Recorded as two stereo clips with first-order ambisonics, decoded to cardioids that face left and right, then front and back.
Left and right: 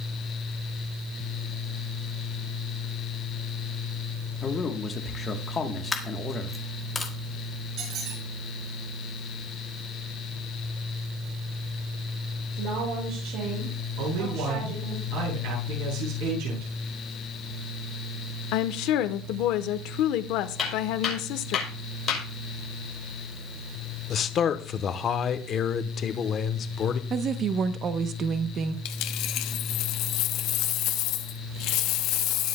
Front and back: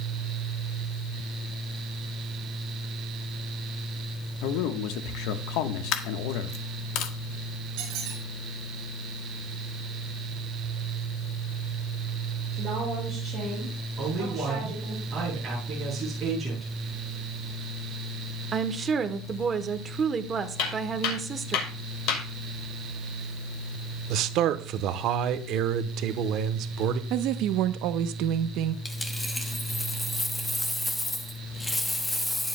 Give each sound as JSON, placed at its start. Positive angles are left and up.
{"t": 4.4, "sound": "a man speaking", "azimuth_deg": 20, "distance_m": 1.2}
{"t": 5.9, "sound": "a dropped coin", "azimuth_deg": 15, "distance_m": 1.3}
{"t": 7.8, "sound": "a squeak", "azimuth_deg": -140, "distance_m": 7.5}
{"t": 12.5, "sound": "a woman speaking", "azimuth_deg": -115, "distance_m": 5.5}
{"t": 14.0, "sound": "a man speaking", "azimuth_deg": -110, "distance_m": 9.0}
{"t": 18.5, "sound": "a woman speaking", "azimuth_deg": 115, "distance_m": 0.9}
{"t": 20.6, "sound": "footsteps", "azimuth_deg": 20, "distance_m": 7.0}
{"t": 24.1, "sound": "a man speaking", "azimuth_deg": 150, "distance_m": 0.9}
{"t": 27.1, "sound": "a woman speaking", "azimuth_deg": -150, "distance_m": 0.8}
{"t": 28.9, "sound": "a dropped coin", "azimuth_deg": 85, "distance_m": 0.9}